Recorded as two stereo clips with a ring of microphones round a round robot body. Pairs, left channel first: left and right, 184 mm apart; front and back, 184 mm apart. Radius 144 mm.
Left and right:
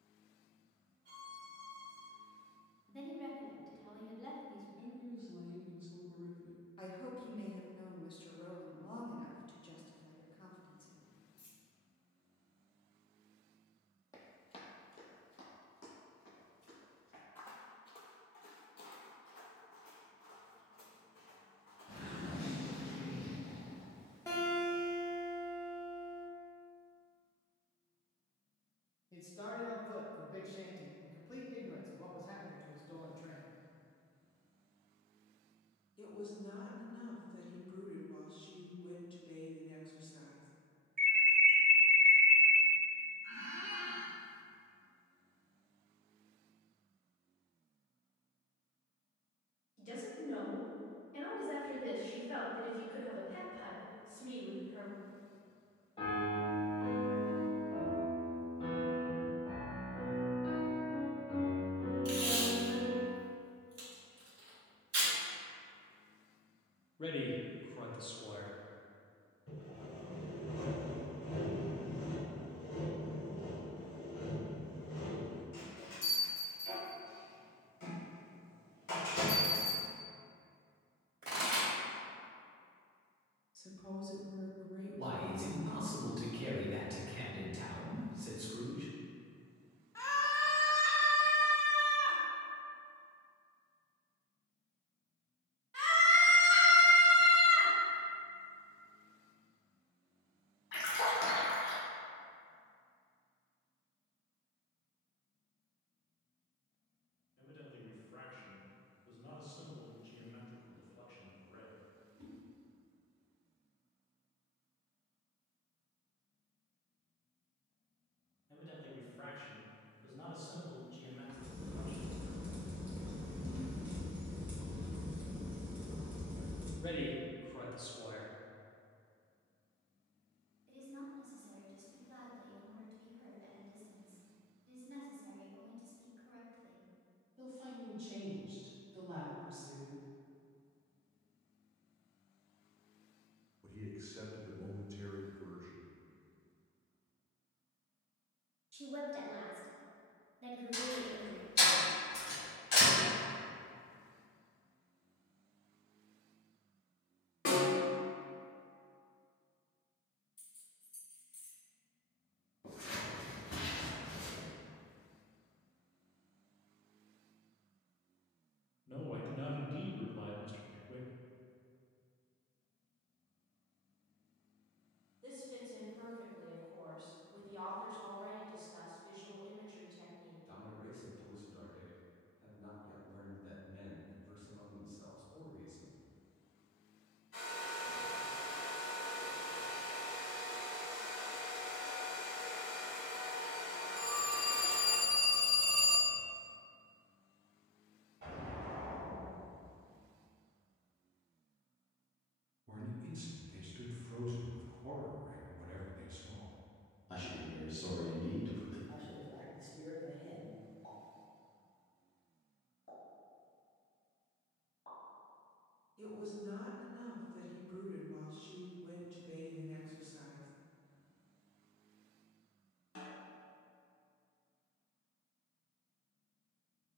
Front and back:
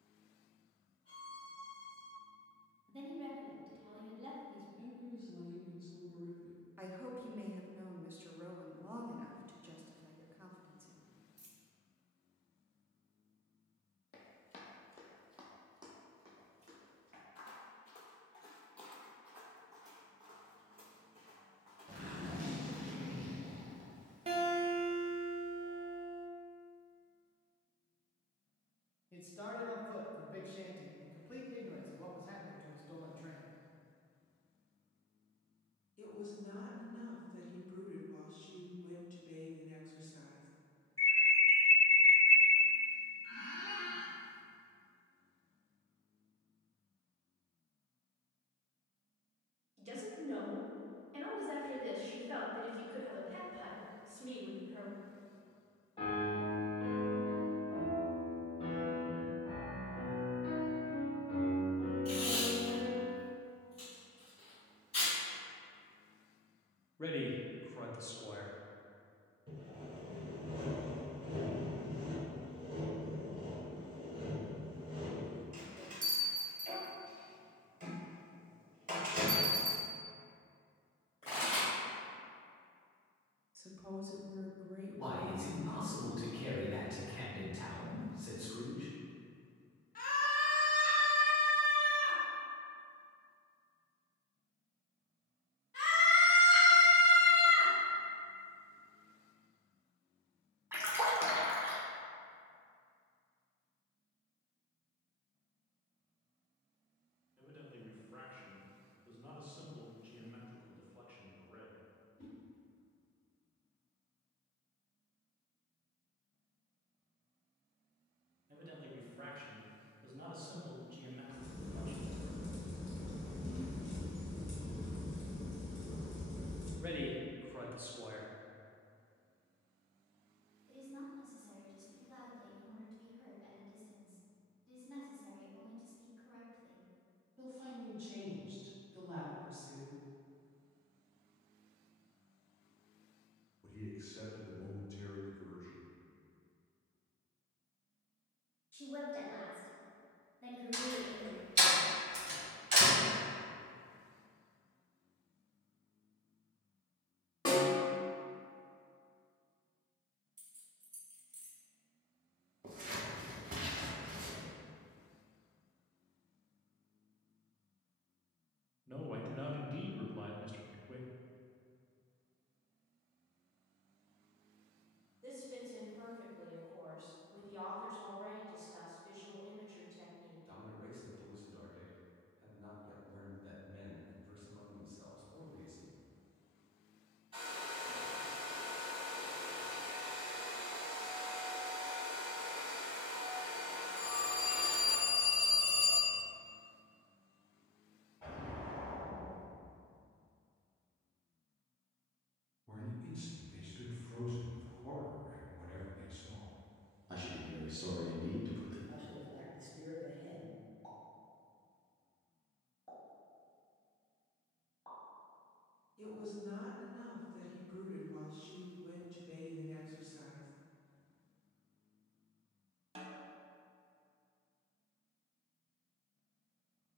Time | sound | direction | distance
1.1 | a violin | 65° right | 1.0 m
2.9 | a woman speaking | 175° left | 0.8 m
4.8 | a woman speaking | 10° right | 1.8 m
6.8 | a woman speaking | 110° left | 0.7 m
11.4 | a dropped coin | 125° left | 0.8 m
14.1 | running footsteps | 20° left | 0.9 m
17.4 | footsteps | 10° left | 0.9 m
21.9 | a zipper | 130° left | 1.0 m
24.3 | a guitar | 155° left | 0.7 m
29.1 | a man speaking | 60° left | 0.9 m
36.0 | a woman speaking | 35° left | 1.0 m
41.0 | an alarm | 70° right | 0.9 m
43.2 | a squeak | 15° right | 0.9 m
49.8 | a woman speaking | 130° left | 1.3 m
56.0 | a piano | 45° left | 1.0 m
62.0 | tape being pulled | 70° right | 1.2 m
67.0 | a man speaking | 60° left | 0.7 m
69.5 | sawing | 115° left | 1.9 m
75.5 | a bell | 135° left | 1.1 m
81.2 | a pop | 65° right | 1.6 m
83.5 | a woman speaking | 110° left | 0.7 m
85.0 | a man speaking | 70° right | 1.9 m
90.0 | a scream | 20° left | 1.0 m
95.7 | a scream | 45° right | 1.9 m
100.7 | a splash | 100° left | 0.8 m
107.4 | a man speaking | 100° left | 1.4 m
112.2 | a whoosh | 25° right | 1.7 m
118.5 | a man speaking | 160° left | 1.0 m
121.3 | a crack | 10° right | 1.1 m
126.8 | a man speaking | 110° left | 0.7 m
130.7 | a woman speaking | 90° right | 1.3 m
137.4 | a woman speaking | 110° right | 1.2 m
143.6 | a man speaking | 40° right | 0.7 m
148.7 | a woman speaking | 70° right | 0.8 m
150.7 | a door slam | 135° left | 1.9 m
157.4 | a snare drum | 70° left | 1.2 m
160.4 | keys jangling | 150° left | 1.0 m
162.6 | scissors | 135° left | 0.9 m
168.9 | a man speaking | 100° left | 0.8 m
175.2 | a woman speaking | 125° right | 1.0 m
180.4 | a man speaking | 125° left | 1.3 m
187.3 | a hair dryer | 120° left | 1.2 m
194.0 | a phone ringing | 55° right | 1.0 m
198.2 | an explosion | 80° right | 1.4 m
202.7 | a man speaking | 85° right | 0.8 m
207.1 | a man speaking | 120° left | 1.0 m
208.9 | a man speaking | 150° left | 1.2 m
210.8 | a pop | 70° left | 1.8 m
216.0 | a woman speaking | 90° right | 1.4 m
222.9 | a snare drum | 125° left | 0.7 m